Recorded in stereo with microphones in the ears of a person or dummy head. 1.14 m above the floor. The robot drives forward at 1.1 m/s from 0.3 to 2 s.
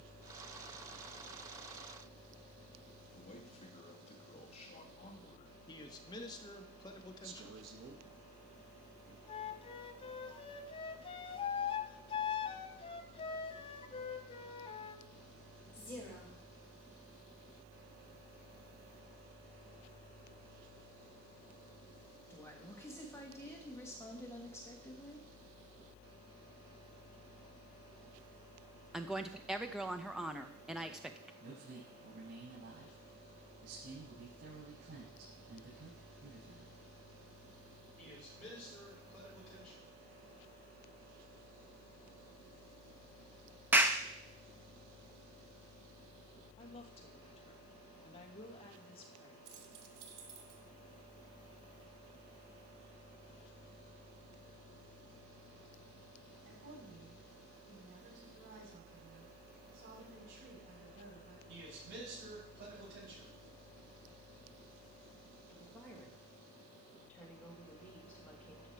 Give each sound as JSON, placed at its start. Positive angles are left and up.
{"t": 3.1, "sound": "a man speaking", "side_deg": 30, "distance_m": 2.0}
{"t": 5.7, "sound": "a man speaking", "side_deg": 20, "distance_m": 0.8}
{"t": 7.2, "sound": "a man speaking", "side_deg": -65, "distance_m": 1.7}
{"t": 9.3, "sound": "a flute", "side_deg": 30, "distance_m": 0.8}
{"t": 15.7, "sound": "a woman speaking", "side_deg": 10, "distance_m": 4.5}
{"t": 22.3, "sound": "a woman speaking", "side_deg": 10, "distance_m": 1.4}
{"t": 28.9, "sound": "a woman speaking", "side_deg": -5, "distance_m": 0.7}
{"t": 31.4, "sound": "a man speaking", "side_deg": -60, "distance_m": 6.0}
{"t": 38.0, "sound": "a man speaking", "side_deg": 5, "distance_m": 5.5}
{"t": 43.7, "sound": "a clap", "side_deg": -10, "distance_m": 0.7}
{"t": 46.6, "sound": "a woman speaking", "side_deg": 25, "distance_m": 1.5}
{"t": 49.5, "sound": "keys jangling", "side_deg": -55, "distance_m": 1.6}
{"t": 56.5, "sound": "a woman speaking", "side_deg": -70, "distance_m": 7.0}
{"t": 61.5, "sound": "a man speaking", "side_deg": -80, "distance_m": 6.0}
{"t": 65.5, "sound": "a woman speaking", "side_deg": 5, "distance_m": 2.0}